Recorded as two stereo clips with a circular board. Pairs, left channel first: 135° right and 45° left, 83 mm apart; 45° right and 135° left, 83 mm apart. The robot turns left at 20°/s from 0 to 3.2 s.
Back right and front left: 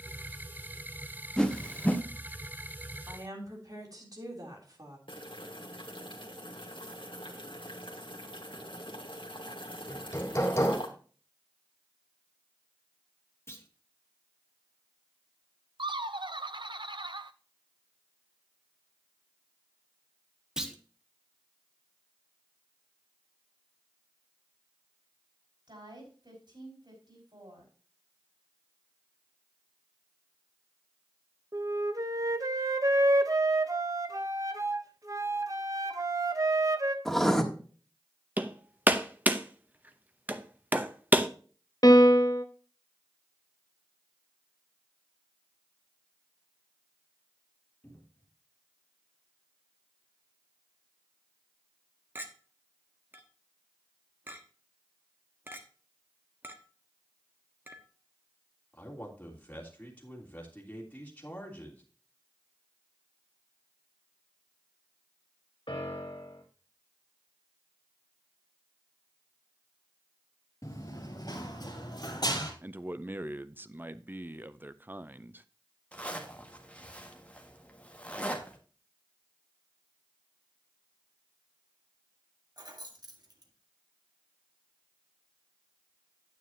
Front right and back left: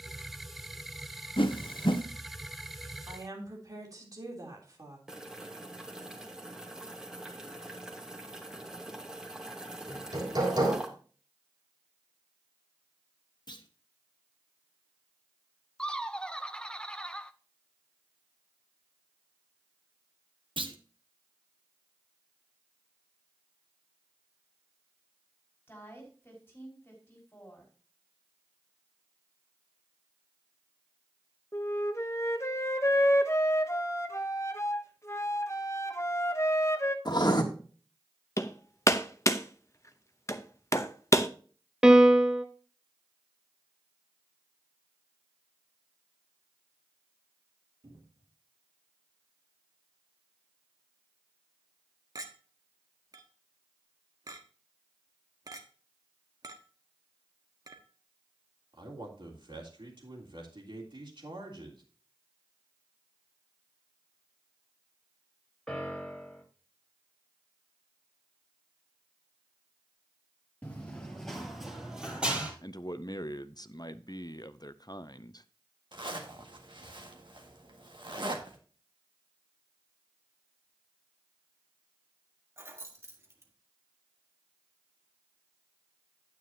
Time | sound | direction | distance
1.4 | a whoosh | 50° right | 0.8 m
3.1 | a woman speaking | 90° left | 3.5 m
5.1 | boiling | 145° right | 1.8 m
9.9 | hammering | 170° left | 3 m
13.5 | a clunk | 75° right | 1.2 m
15.8 | laughter | 35° left | 0.7 m
20.6 | a clunk | 130° left | 1.0 m
25.7 | a woman speaking | 20° left | 5 m
31.5 | a flute | 5° left | 0.9 m
37.0 | writing | 50° right | 1.4 m
38.4 | hammering | 15° right | 0.7 m
41.8 | a piano | 145° right | 0.9 m
47.8 | a cupboard door | 145° left | 3.5 m
52.1 | a clink | 105° left | 1.3 m
58.7 | a man speaking | 155° left | 3 m
65.7 | a piano | 125° right | 2 m
70.6 | running footsteps | 110° right | 1.9 m
72.6 | a man speaking | 20° right | 0.5 m
75.9 | a zipper | 150° left | 1.6 m
82.6 | keys jangling | 80° left | 1.5 m